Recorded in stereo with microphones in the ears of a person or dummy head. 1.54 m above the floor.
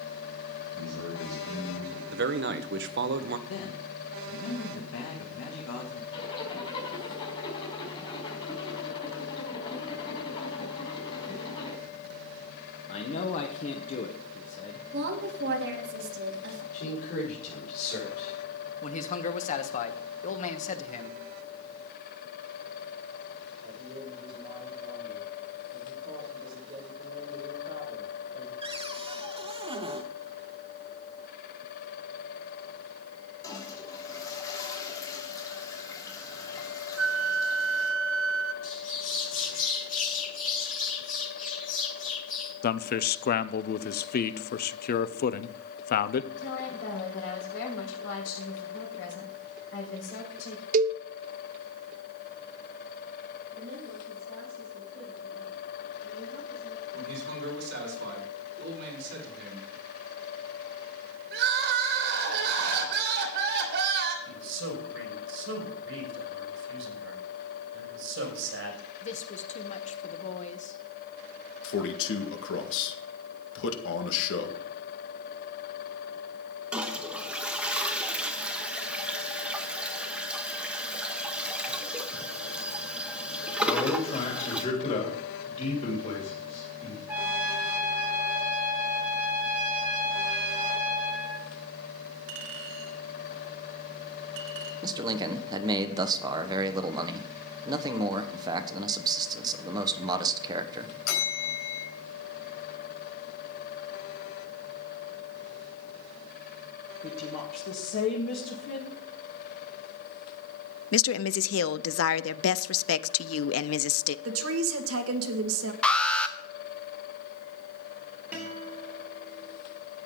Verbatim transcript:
The very night which followed Mark. Then, remember the bag of magic odds. I know I can't do it, he said. Long before there existed a... She encouraged him to search. When his hunger was satisfied, the old man said to him, Sunfish scrambled with his feet for secure footing, found it. Tell Aunt Bella that I was very much obliged to her for her present. I've been so particular. When his hunger was satisfied, the old man said to him, I was so grieved, so grieved at her refusing her. It was so sad. This was too much for the boys. forty-two across. Put on a show. All the tracks are drifted up, deep in places. Mister Lincoln had made, thus far, very little money. Nothing more, in fact, than a subsistence of the most modest character. Pretty much the same, Mister Finn. Mister and Missus Hill desire their best respects to you and Missus Stitt. The trees had taken to themselves...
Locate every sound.
0.7 s a man speaking: 25° right (ahead or behind), 7.5 m; by 2.0 s 20° right (ahead or behind), 7 m
2.1 s a man speaking: 60° right (ahead or behind), 0.9 m
3.5 s a man speaking: 80° left, 2 m
6.1 s a zipper: 30° left (ahead or behind), 5 m
12.9 s a man speaking: 40° left (ahead or behind), 1.1 m
14.9 s a woman speaking: 65° right (ahead or behind), 3 m
16.7 s a man speaking: 55° left (ahead or behind), 5.5 m
18.8 s a man speaking: 45° left (ahead or behind), 1.2 m
23.6 s a man speaking: 30° right (ahead or behind), 6 m
28.6 s a cupboard door: 30° right (ahead or behind), 1.0 m
33.4 s a toilet flushing: 20° left (ahead or behind), 3.5 m
37.0 s a flute: 80° right, 0.8 m
38.6 s a bird: 45° left (ahead or behind), 1.6 m
42.6 s a man speaking: 55° left (ahead or behind), 0.7 m
46.4 s a woman speaking: 85° left, 4.5 m
50.7 s a cowbell: 50° right (ahead or behind), 0.8 m
53.5 s a woman speaking: 50° right (ahead or behind), 7 m
56.9 s a man speaking: 65° right (ahead or behind), 5 m
61.3 s crying: 65° right (ahead or behind), 3 m
64.2 s a man speaking: 75° right (ahead or behind), 5.5 m
69.0 s a woman speaking: 40° left (ahead or behind), 1.1 m
71.6 s a man speaking: 75° left (ahead or behind), 1.9 m
76.7 s a toilet flushing: 5° right (ahead or behind), 1.2 m
83.7 s a man speaking: 40° left (ahead or behind), 3 m
87.1 s a trumpet: 10° right (ahead or behind), 8.5 m
92.3 s a clink: 80° right, 2.5 m
94.8 s a man speaking: 25° right (ahead or behind), 1.1 m
101.1 s a bell: 60° left (ahead or behind), 4 m
107.0 s a woman speaking: 60° left (ahead or behind), 1.8 m
110.9 s a woman speaking: 75° left (ahead or behind), 0.6 m
114.2 s a woman speaking: 85° right, 1.7 m
115.8 s an alarm: 10° left (ahead or behind), 1.1 m
118.3 s a guitar: 10° right (ahead or behind), 3 m